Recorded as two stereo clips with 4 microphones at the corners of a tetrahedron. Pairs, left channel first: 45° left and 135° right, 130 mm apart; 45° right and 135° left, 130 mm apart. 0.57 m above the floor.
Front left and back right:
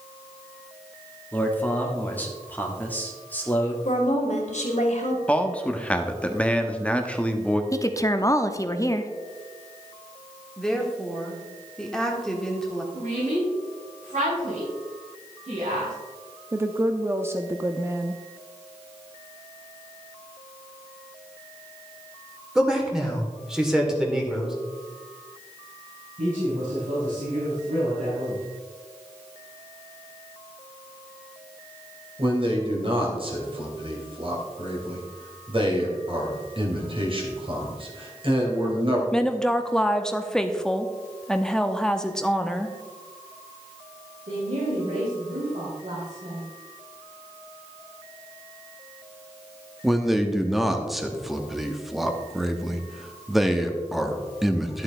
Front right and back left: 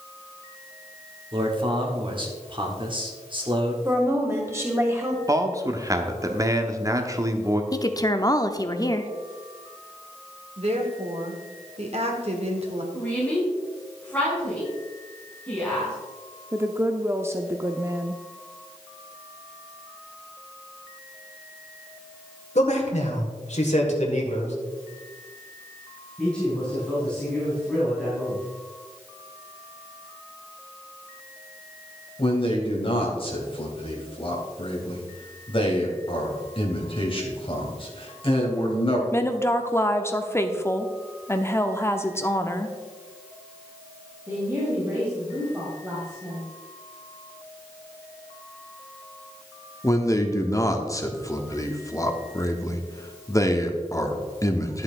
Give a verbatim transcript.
Lord Fawn was pompous, slow. For a moment, she lay held. Fobbs would have it that man is naturally born. He could cure them all if he were here. Therefore, the active intellect. Really? Frankly? He asked. For the good will, said the good man. Go back now, she said to the Negroes. He too must have felt a singular thrill at that moment. When they do not, said Flippity Flop gravely, they are imitation clowns, and were no. Men of dark lives are faithful, and hell has its honor. They nearly raised the roof off last night. When they do not, said Flippity Flop gravely, they are imitation.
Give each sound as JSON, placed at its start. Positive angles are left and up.
{"t": 1.3, "sound": "a man speaking", "azimuth_deg": 115, "distance_m": 1.7}
{"t": 3.9, "sound": "a woman speaking", "azimuth_deg": 65, "distance_m": 2.0}
{"t": 5.3, "sound": "a man speaking", "azimuth_deg": 115, "distance_m": 0.9}
{"t": 7.7, "sound": "a woman speaking", "azimuth_deg": -5, "distance_m": 0.7}
{"t": 10.6, "sound": "a woman speaking", "azimuth_deg": 130, "distance_m": 1.9}
{"t": 12.9, "sound": "a woman speaking", "azimuth_deg": -125, "distance_m": 5.0}
{"t": 16.5, "sound": "a woman speaking", "azimuth_deg": 175, "distance_m": 0.6}
{"t": 22.6, "sound": "a man speaking", "azimuth_deg": -50, "distance_m": 1.9}
{"t": 26.2, "sound": "a man speaking", "azimuth_deg": -125, "distance_m": 4.0}
{"t": 32.2, "sound": "a man speaking", "azimuth_deg": -90, "distance_m": 2.5}
{"t": 39.1, "sound": "a woman speaking", "azimuth_deg": -35, "distance_m": 0.8}
{"t": 44.3, "sound": "a woman speaking", "azimuth_deg": -155, "distance_m": 3.0}
{"t": 49.8, "sound": "a man speaking", "azimuth_deg": -50, "distance_m": 1.0}